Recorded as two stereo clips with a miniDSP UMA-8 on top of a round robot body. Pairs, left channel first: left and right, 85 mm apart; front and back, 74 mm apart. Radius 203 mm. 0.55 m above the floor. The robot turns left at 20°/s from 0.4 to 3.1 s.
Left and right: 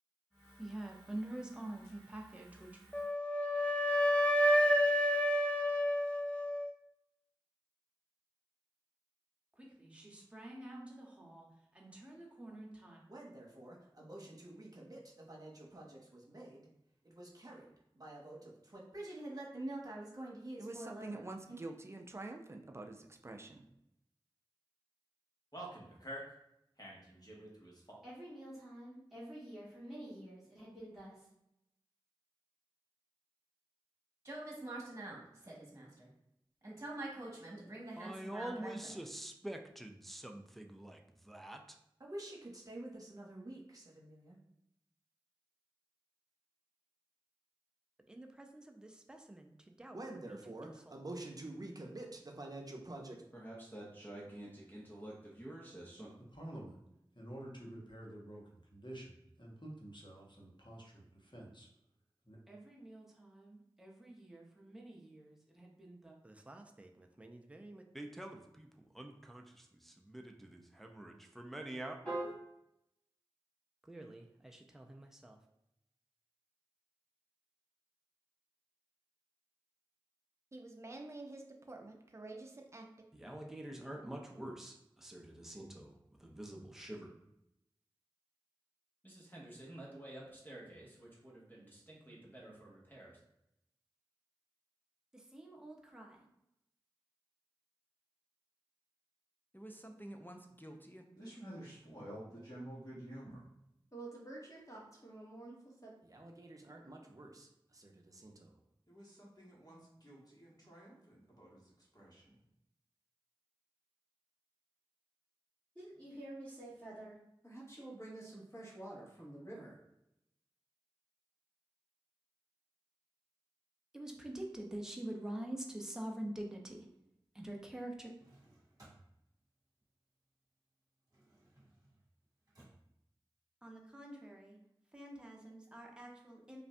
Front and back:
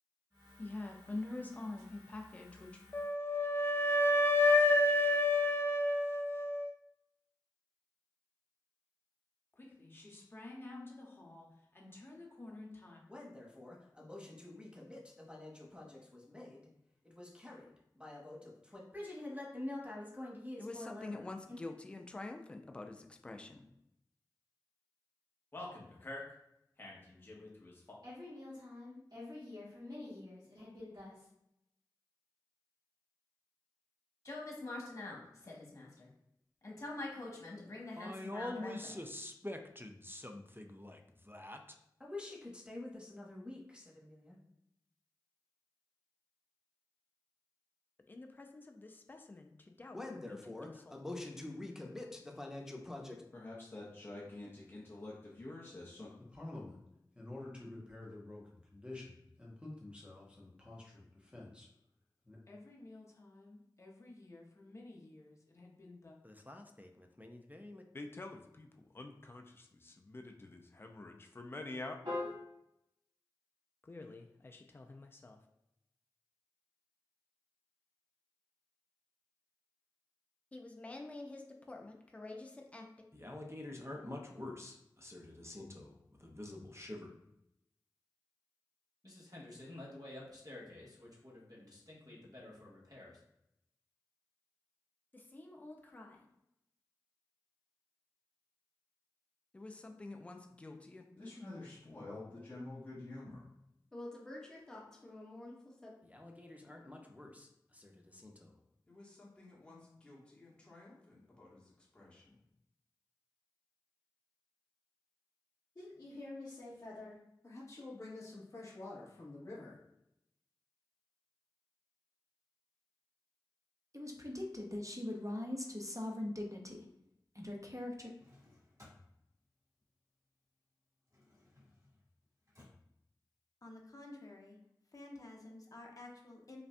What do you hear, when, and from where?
0.6 s a woman speaking: 5° right, 0.8 m; by 2.8 s 50° right, 0.8 m
2.9 s a flute: 30° left, 0.6 m; by 6.7 s 25° left, 0.6 m
9.5 s a woman speaking: 25° right, 1.2 m
13.1 s a man speaking: 110° right, 1.2 m
18.9 s a woman speaking: 120° right, 1.3 m
20.6 s a woman speaking: 65° right, 0.6 m
25.5 s a man speaking: 55° left, 1.2 m
28.0 s a woman speaking: 175° right, 1.6 m
34.2 s a woman speaking: 30° right, 1.2 m
38.0 s a man speaking: 175° left, 0.6 m
42.0 s a woman speaking: 110° right, 1.2 m
48.0 s a woman speaking: 20° right, 0.6 m
49.9 s a man speaking: 100° right, 0.8 m
53.3 s a man speaking: 35° left, 1.0 m
56.2 s a man speaking: 105° left, 1.0 m
62.5 s a woman speaking: 5° right, 1.0 m
66.2 s a man speaking: 145° right, 0.6 m
68.0 s a man speaking: 5° left, 0.6 m
72.0 s a piano: 165° left, 1.4 m
73.8 s a man speaking: 10° right, 0.6 m
80.5 s a woman speaking: 60° right, 0.7 m
83.1 s a man speaking: 175° right, 0.9 m
89.0 s a man speaking: 155° left, 1.3 m
95.1 s a woman speaking: 15° right, 0.9 m
99.5 s a woman speaking: 55° left, 0.6 m
101.2 s a man speaking: 60° left, 1.4 m
103.9 s a woman speaking: 80° left, 1.3 m
106.0 s a man speaking: 115° right, 0.8 m
108.9 s a woman speaking: 70° left, 1.5 m
115.8 s a woman speaking: 20° left, 1.8 m
117.4 s a man speaking: 35° left, 1.4 m
123.9 s a woman speaking: 170° right, 0.8 m
128.2 s a drawer: 140° right, 1.5 m
133.6 s a woman speaking: 15° right, 0.9 m